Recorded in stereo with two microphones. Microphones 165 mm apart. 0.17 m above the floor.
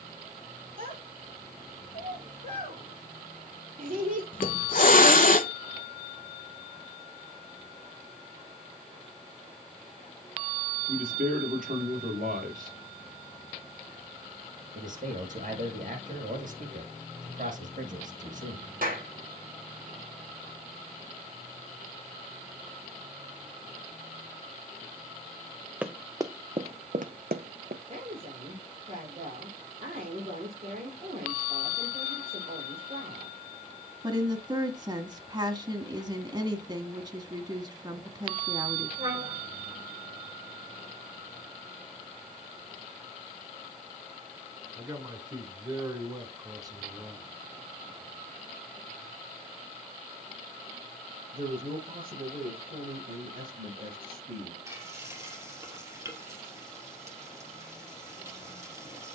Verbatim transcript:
We despaired of returning with our lives. It is fatal to either the actor or the speaker to cross his bridges too soon. Friendzone, cried Belle. I'm going to carry an orange scarf and perhaps an orange flag. But in the third sense, passion is in anything which is reduced from potentiality. I got my feet very wet crossing the line. There was no possible way of forming any estimate as to speed.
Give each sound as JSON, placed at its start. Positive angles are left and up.
{"t": 0.8, "sound": "a child speaking", "side_deg": -70, "distance_m": 6.0}
{"t": 4.3, "sound": "a hiss", "side_deg": 60, "distance_m": 0.6}
{"t": 10.9, "sound": "a man speaking", "side_deg": -60, "distance_m": 4.5}
{"t": 14.8, "sound": "a man speaking", "side_deg": -60, "distance_m": 6.0}
{"t": 18.8, "sound": "a clap", "side_deg": -65, "distance_m": 3.5}
{"t": 25.8, "sound": "running footsteps", "side_deg": -10, "distance_m": 0.9}
{"t": 27.9, "sound": "a woman speaking", "side_deg": -50, "distance_m": 4.0}
{"t": 34.0, "sound": "a woman speaking", "side_deg": -30, "distance_m": 1.2}
{"t": 39.0, "sound": "a trumpet", "side_deg": -45, "distance_m": 1.6}
{"t": 44.8, "sound": "a man speaking", "side_deg": -25, "distance_m": 1.6}
{"t": 51.3, "sound": "a man speaking", "side_deg": -65, "distance_m": 3.5}
{"t": 54.7, "sound": "frying", "side_deg": -20, "distance_m": 2.5}